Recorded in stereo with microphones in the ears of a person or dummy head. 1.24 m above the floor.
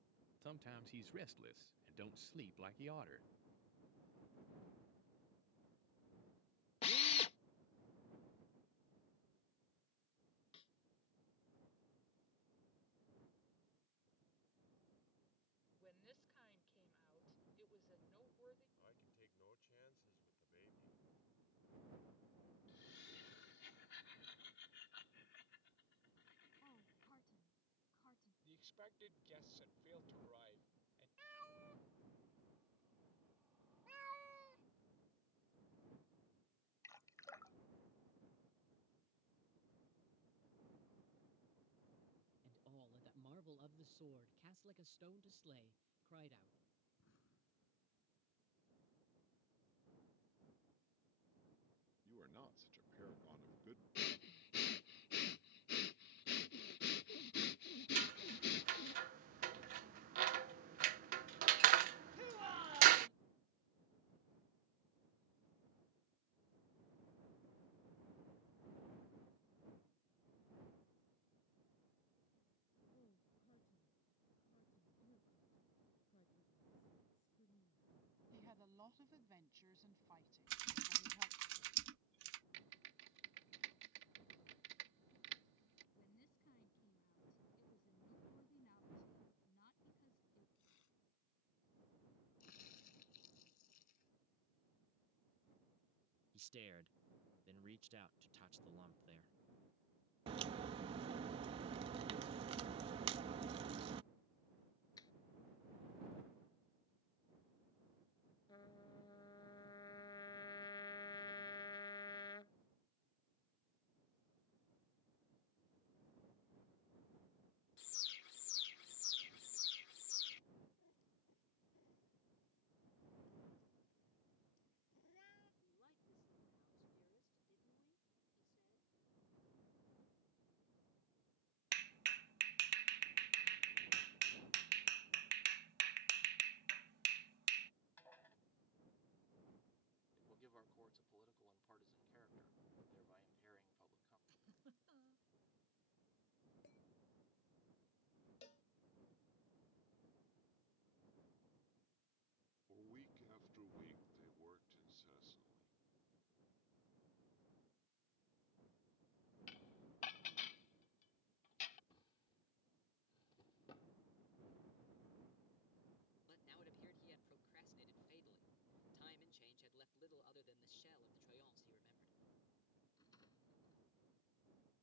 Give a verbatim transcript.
Sometimes he's restless and don't sleep like he oughter. When this kind came out, it was a noteworthy... I can take no chances with the baby. Oh, Carton. Carton. The expected guests had failed to arrive, and... And all at that marvel of the sword, cast like a stone to slay, cried out. You are not such a paragon of good... He had a lot of adventures and fighting, and he had... When this kind came out, it was a noteworthy novelty, not because it... He stared, then reached out to touch the lump there. Give our courts a political and partisan character, thereby impairing public confidence. For week after week, they worked incessantly. But now it appeared he had procrastinated fatally. Time and change had left little other than the shell of the Troyon's he remembered.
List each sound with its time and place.
0.4 s a man speaking: 55° right (ahead or behind)
6.8 s a drill: 35° left (ahead or behind)
10.5 s a snare drum: 30° left (ahead or behind)
15.8 s a woman speaking: centre (ahead or behind)
18.8 s a man speaking: 45° left (ahead or behind)
22.7 s laughter: 55° left (ahead or behind)
26.6 s a woman speaking: 20° left (ahead or behind)
28.4 s a man speaking: 35° right (ahead or behind)
31.2 s a cat meowing: 10° right (ahead or behind)
36.8 s dripping: 10° left (ahead or behind)
42.4 s a man speaking: 35° right (ahead or behind)
47.0 s an explosion: 65° left (ahead or behind)
52.0 s a man speaking: 15° right (ahead or behind)
54.0 s breathing: 60° left (ahead or behind)
58.0 s scissors: 45° right (ahead or behind)
62.2 s a shout: 30° right (ahead or behind)
72.9 s a woman speaking: 35° left (ahead or behind)
78.3 s a woman speaking: 20° right (ahead or behind)
80.5 s typing on a keyboard: 70° right (ahead or behind)
82.5 s typing on a keyboard: 65° right (ahead or behind)
86.0 s a woman speaking: 50° left (ahead or behind)
90.5 s tearing paper: 75° left (ahead or behind)
92.4 s a crack: 45° left (ahead or behind)
96.3 s a man speaking: 35° right (ahead or behind)
100.3 s a crack: 30° right (ahead or behind)
105.0 s breaking glass: 20° left (ahead or behind)
108.5 s a trumpet: 20° left (ahead or behind)
117.8 s an alarm: 60° left (ahead or behind)
120.8 s a cat meowing: 70° left (ahead or behind)
125.6 s a woman speaking: 70° left (ahead or behind)
131.7 s a clap: 60° right (ahead or behind)
138.0 s dishes clattering: 10° left (ahead or behind)
140.2 s a man speaking: centre (ahead or behind)
144.3 s a giggle: 85° right
146.6 s a clink: 65° left (ahead or behind)
148.4 s a cowbell: 35° left (ahead or behind)
152.7 s a man speaking: 35° right (ahead or behind)
159.5 s dishes clattering: 40° left (ahead or behind)
161.9 s a drawer: 25° left (ahead or behind)
166.3 s a man speaking: 50° left (ahead or behind)
172.9 s a rattle: 20° left (ahead or behind)